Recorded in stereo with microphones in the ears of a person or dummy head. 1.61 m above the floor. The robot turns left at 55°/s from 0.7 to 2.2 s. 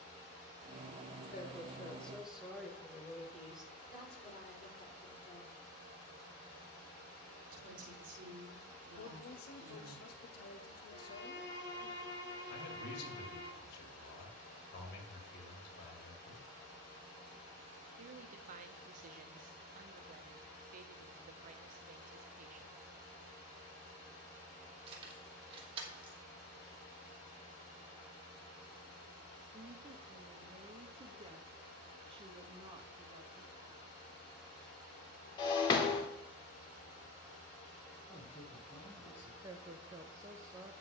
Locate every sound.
1.3 s a woman speaking: 50° left, 2.5 m; by 3.7 s straight ahead, 2.5 m
3.9 s a woman speaking: 35° left (ahead or behind), 5.5 m
7.5 s a woman speaking: 50° right (ahead or behind), 4 m
9.0 s a woman speaking: 60° left (ahead or behind), 1.0 m
10.9 s a violin: 20° left (ahead or behind), 5.5 m
12.5 s a man speaking: 70° left (ahead or behind), 3 m
17.9 s a woman speaking: 40° right (ahead or behind), 0.9 m
24.9 s keys jangling: 30° right (ahead or behind), 2.5 m
29.5 s a woman speaking: 20° right (ahead or behind), 0.8 m
35.4 s breaking glass: 35° left (ahead or behind), 1.6 m
38.1 s a man speaking: 15° left (ahead or behind), 4.5 m
39.4 s a woman speaking: 10° right (ahead or behind), 0.5 m